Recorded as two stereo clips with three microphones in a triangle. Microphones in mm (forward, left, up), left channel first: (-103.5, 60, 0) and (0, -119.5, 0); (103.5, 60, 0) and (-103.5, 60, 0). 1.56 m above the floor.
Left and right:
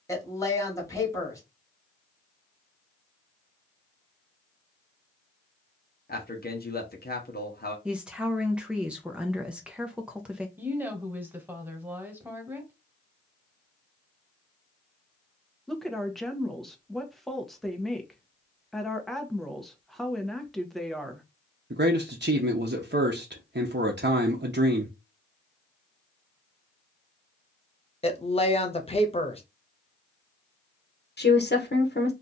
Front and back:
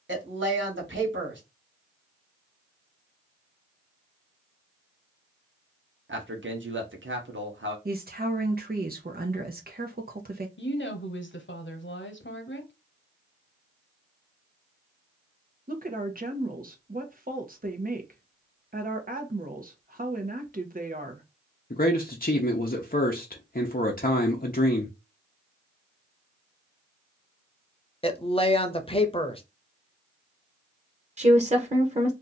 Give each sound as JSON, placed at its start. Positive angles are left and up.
{"t": 0.1, "sound": "a woman speaking", "azimuth_deg": -165, "distance_m": 1.5}
{"t": 6.1, "sound": "a man speaking", "azimuth_deg": 160, "distance_m": 0.9}
{"t": 7.8, "sound": "a woman speaking", "azimuth_deg": -145, "distance_m": 0.6}
{"t": 10.6, "sound": "a woman speaking", "azimuth_deg": 20, "distance_m": 1.0}
{"t": 15.7, "sound": "a woman speaking", "azimuth_deg": -150, "distance_m": 0.8}
{"t": 21.7, "sound": "a man speaking", "azimuth_deg": -35, "distance_m": 0.6}
{"t": 28.0, "sound": "a woman speaking", "azimuth_deg": 65, "distance_m": 0.6}
{"t": 31.2, "sound": "a woman speaking", "azimuth_deg": 130, "distance_m": 0.8}